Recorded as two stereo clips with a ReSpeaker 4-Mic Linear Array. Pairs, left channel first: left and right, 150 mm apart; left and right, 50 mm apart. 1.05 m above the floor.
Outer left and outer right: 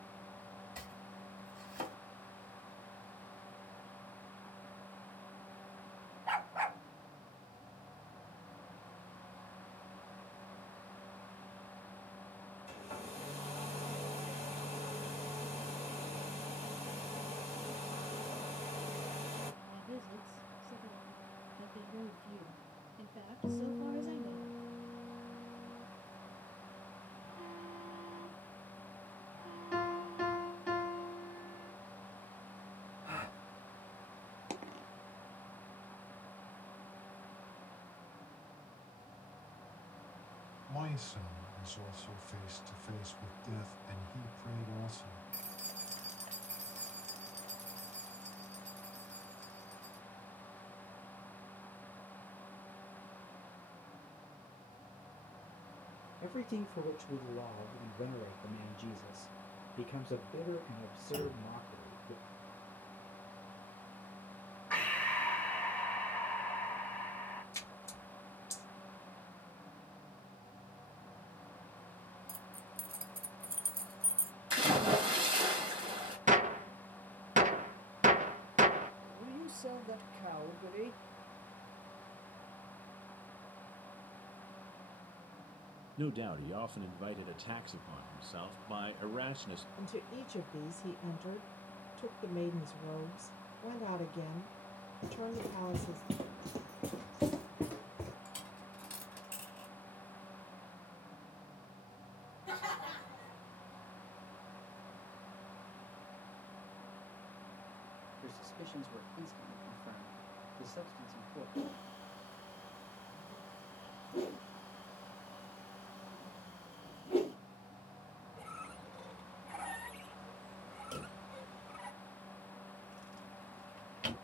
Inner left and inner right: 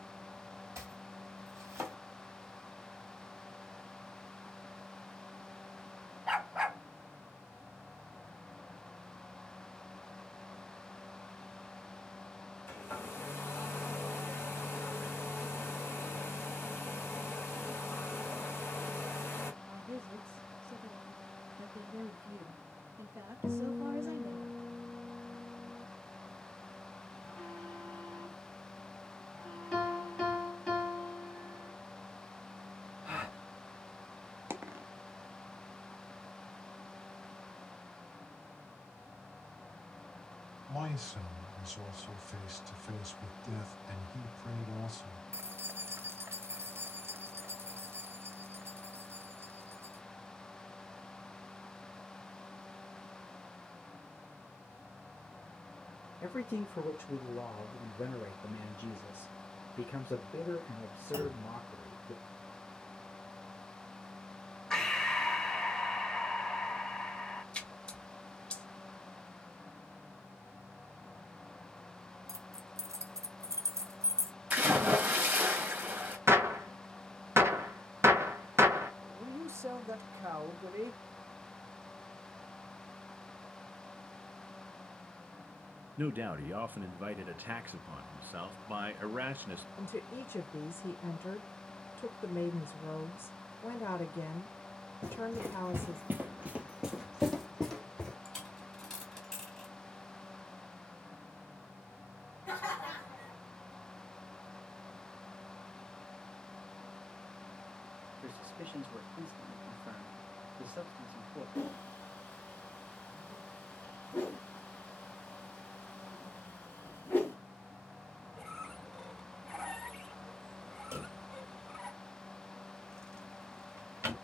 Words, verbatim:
Visits, so have been very few. In fact, so far as I know. My son was also face to face with death, and he prayed also. Everything for which we love and venerate the man Jesus becomes a bitter and absurd mockery. Will you sell that cow, Billy? No doubt he often invited attacks upon himself by Erasmus. Into each of these he entered, took the maiden's robes, went out again, turned the palaces. Their suspicions were instantly confirmed. The substance important.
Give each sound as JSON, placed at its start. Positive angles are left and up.
{"t": 0.8, "sound": "chopping", "side_deg": -70, "distance_m": 2.5}
{"t": 6.3, "sound": "a dog barking", "side_deg": -15, "distance_m": 1.3}
{"t": 12.7, "sound": "a hair dryer", "side_deg": 45, "distance_m": 2.0}
{"t": 19.6, "sound": "a woman speaking", "side_deg": -55, "distance_m": 1.1}
{"t": 23.4, "sound": "a guitar", "side_deg": 20, "distance_m": 0.8}
{"t": 27.2, "sound": "a phone buzzing", "side_deg": 15, "distance_m": 2.0}
{"t": 29.7, "sound": "a piano", "side_deg": 10, "distance_m": 2.5}
{"t": 33.0, "sound": "a gasp", "side_deg": -15, "distance_m": 1.2}
{"t": 34.5, "sound": "a dropped coin", "side_deg": -50, "distance_m": 0.7}
{"t": 40.7, "sound": "a man speaking", "side_deg": 10, "distance_m": 2.5}
{"t": 45.3, "sound": "keys jangling", "side_deg": -50, "distance_m": 0.6}
{"t": 56.2, "sound": "a man speaking", "side_deg": 50, "distance_m": 1.0}
{"t": 61.1, "sound": "a clunk", "side_deg": -55, "distance_m": 0.9}
{"t": 64.7, "sound": "breathing", "side_deg": 10, "distance_m": 0.9}
{"t": 67.5, "sound": "a splash", "side_deg": 20, "distance_m": 0.7}
{"t": 72.3, "sound": "keys jangling", "side_deg": -80, "distance_m": 0.6}
{"t": 74.5, "sound": "a splash", "side_deg": -35, "distance_m": 1.6}
{"t": 76.3, "sound": "a gunshot", "side_deg": -55, "distance_m": 0.9}
{"t": 79.0, "sound": "a man speaking", "side_deg": -65, "distance_m": 0.6}
{"t": 86.0, "sound": "a man speaking", "side_deg": -35, "distance_m": 0.5}
{"t": 89.8, "sound": "a woman speaking", "side_deg": 45, "distance_m": 0.6}
{"t": 95.0, "sound": "running footsteps", "side_deg": -50, "distance_m": 2.5}
{"t": 98.2, "sound": "a dropped coin", "side_deg": 15, "distance_m": 2.5}
{"t": 102.5, "sound": "laughter", "side_deg": 40, "distance_m": 2.0}
{"t": 108.2, "sound": "a man speaking", "side_deg": -25, "distance_m": 1.2}
{"t": 111.5, "sound": "a whoosh", "side_deg": 45, "distance_m": 1.3}
{"t": 118.4, "sound": "a squeak", "side_deg": 0, "distance_m": 0.9}
{"t": 120.9, "sound": "a drawer", "side_deg": -65, "distance_m": 1.5}